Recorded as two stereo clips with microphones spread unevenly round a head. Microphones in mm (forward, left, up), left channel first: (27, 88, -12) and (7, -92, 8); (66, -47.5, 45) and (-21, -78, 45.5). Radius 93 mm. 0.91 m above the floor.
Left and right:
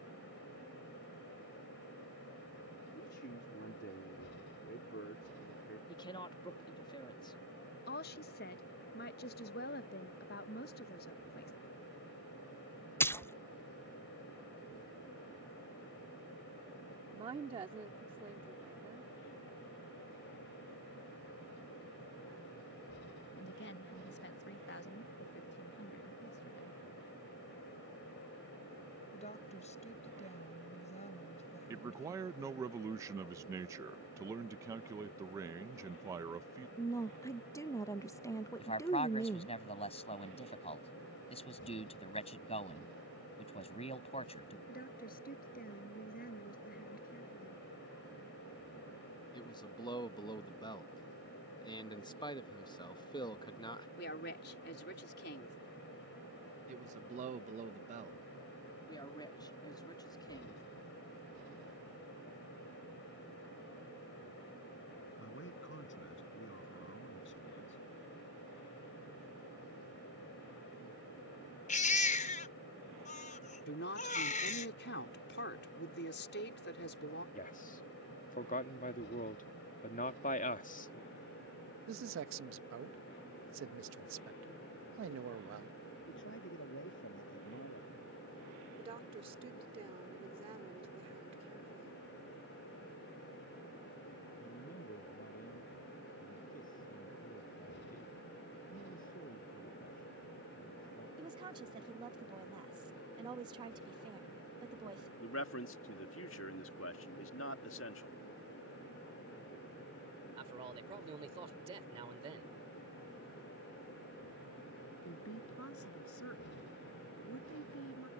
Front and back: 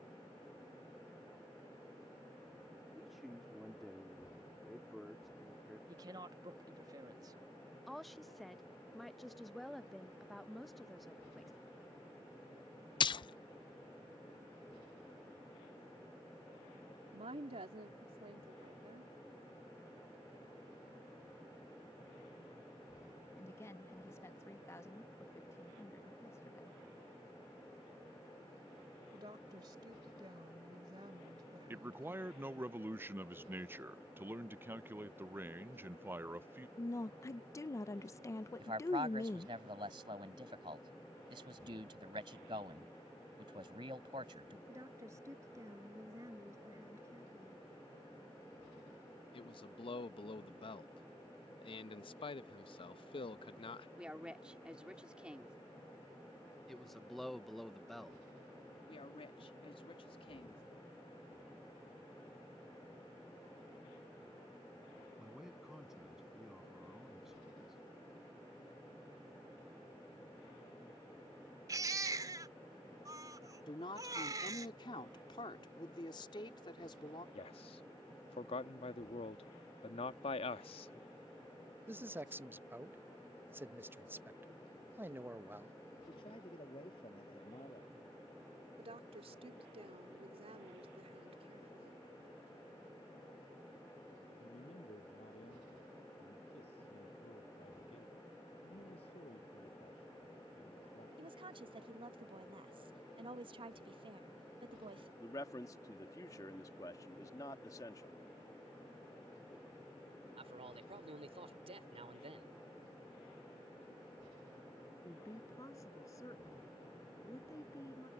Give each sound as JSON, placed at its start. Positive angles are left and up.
{"t": 2.9, "sound": "a man speaking", "azimuth_deg": 110}
{"t": 5.9, "sound": "a woman speaking", "azimuth_deg": 145}
{"t": 7.9, "sound": "a woman speaking", "azimuth_deg": 110}
{"t": 13.0, "sound": "a splash", "azimuth_deg": 15}
{"t": 17.1, "sound": "a woman speaking", "azimuth_deg": -160}
{"t": 23.4, "sound": "a woman speaking", "azimuth_deg": 80}
{"t": 29.1, "sound": "a woman speaking", "azimuth_deg": 140}
{"t": 31.7, "sound": "a man speaking", "azimuth_deg": -160}
{"t": 36.8, "sound": "a woman speaking", "azimuth_deg": 35}
{"t": 38.6, "sound": "a man speaking", "azimuth_deg": 145}
{"t": 44.7, "sound": "a woman speaking", "azimuth_deg": 130}
{"t": 49.3, "sound": "a man speaking", "azimuth_deg": 25}
{"t": 54.0, "sound": "a woman speaking", "azimuth_deg": 115}
{"t": 56.7, "sound": "a man speaking", "azimuth_deg": -65}
{"t": 58.9, "sound": "a woman speaking", "azimuth_deg": 20}
{"t": 65.2, "sound": "a man speaking", "azimuth_deg": 110}
{"t": 71.7, "sound": "a baby crying", "azimuth_deg": 135}
{"t": 73.7, "sound": "a woman speaking", "azimuth_deg": 65}
{"t": 77.3, "sound": "a man speaking", "azimuth_deg": 40}
{"t": 81.9, "sound": "a man speaking", "azimuth_deg": -95}
{"t": 86.1, "sound": "a man speaking", "azimuth_deg": 65}
{"t": 88.8, "sound": "a woman speaking", "azimuth_deg": -160}
{"t": 94.4, "sound": "a man speaking", "azimuth_deg": 40}
{"t": 101.2, "sound": "a woman speaking", "azimuth_deg": -165}
{"t": 105.2, "sound": "a man speaking", "azimuth_deg": 80}
{"t": 110.4, "sound": "a man speaking", "azimuth_deg": -160}
{"t": 114.8, "sound": "a woman speaking", "azimuth_deg": 85}